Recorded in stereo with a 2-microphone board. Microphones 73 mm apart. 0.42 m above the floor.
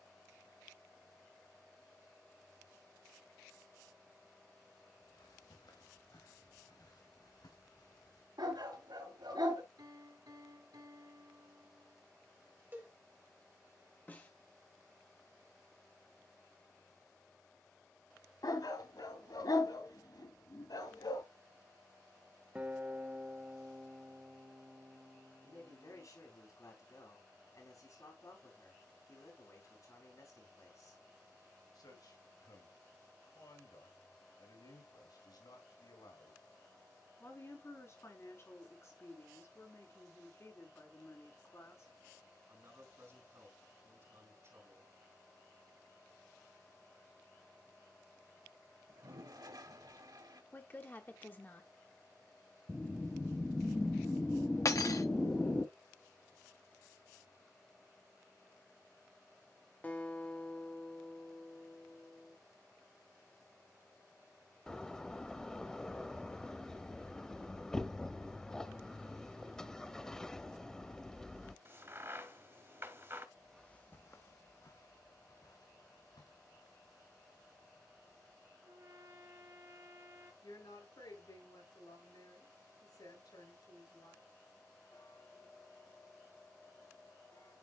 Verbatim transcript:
Sure he was glad to go, and as he stalked off with her, he led the way to a charming nesting place. Such um, conduct at an inquest is not to be allowed. While the Emperor's financial expedients were making him hated by the moneyed class, a never present help in time of trouble. What good habit does not? You're not afraid of being left alone, Mary, he said, turning to his wife.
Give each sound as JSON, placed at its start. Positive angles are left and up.
{"t": 5.0, "sound": "footsteps", "side_deg": 75, "distance_m": 3.0}
{"t": 8.4, "sound": "a dog barking", "side_deg": -85, "distance_m": 3.0}
{"t": 9.8, "sound": "a piano", "side_deg": -70, "distance_m": 2.0}
{"t": 12.7, "sound": "a cowbell", "side_deg": -30, "distance_m": 2.0}
{"t": 14.1, "sound": "a snare drum", "side_deg": 25, "distance_m": 2.0}
{"t": 18.4, "sound": "a dog barking", "side_deg": 75, "distance_m": 1.2}
{"t": 22.6, "sound": "a guitar", "side_deg": -20, "distance_m": 0.7}
{"t": 25.4, "sound": "a man speaking", "side_deg": 55, "distance_m": 4.0}
{"t": 31.8, "sound": "a man speaking", "side_deg": 70, "distance_m": 4.0}
{"t": 37.2, "sound": "a woman speaking", "side_deg": 40, "distance_m": 4.5}
{"t": 42.5, "sound": "a man speaking", "side_deg": -40, "distance_m": 5.0}
{"t": 48.9, "sound": "a toilet flushing", "side_deg": -60, "distance_m": 0.8}
{"t": 50.5, "sound": "a woman speaking", "side_deg": 30, "distance_m": 1.6}
{"t": 52.7, "sound": "a whoosh", "side_deg": 25, "distance_m": 0.7}
{"t": 54.6, "sound": "cutlery clinking", "side_deg": 50, "distance_m": 0.8}
{"t": 59.8, "sound": "a guitar", "side_deg": 25, "distance_m": 1.5}
{"t": 64.7, "sound": "a door slam", "side_deg": 10, "distance_m": 0.7}
{"t": 71.7, "sound": "a crack", "side_deg": -35, "distance_m": 1.2}
{"t": 73.4, "sound": "footsteps", "side_deg": 0, "distance_m": 0.9}
{"t": 78.6, "sound": "a trumpet", "side_deg": -55, "distance_m": 1.8}
{"t": 80.4, "sound": "a woman speaking", "side_deg": 70, "distance_m": 5.5}
{"t": 84.9, "sound": "ticking", "side_deg": 45, "distance_m": 4.5}